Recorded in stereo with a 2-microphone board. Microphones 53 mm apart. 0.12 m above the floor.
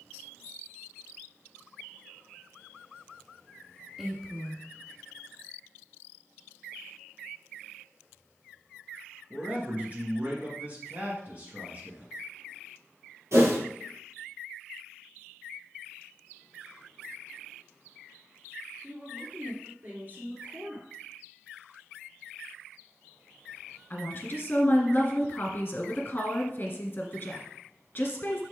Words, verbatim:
April. Wherever did you rig up this cactus, Trysdale? You were looking at the things in the corner. I want you to sew my lovely poppies over the collar and facings of the jacket. Just space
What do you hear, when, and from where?
4.0 s a woman speaking: 5° right (ahead or behind), 1.2 m
9.3 s a man speaking: 30° right (ahead or behind), 2 m
13.3 s a whoosh: 60° right (ahead or behind), 3.5 m
18.8 s a woman speaking: 35° right (ahead or behind), 2.5 m
23.9 s a woman speaking: 35° left (ahead or behind), 1.6 m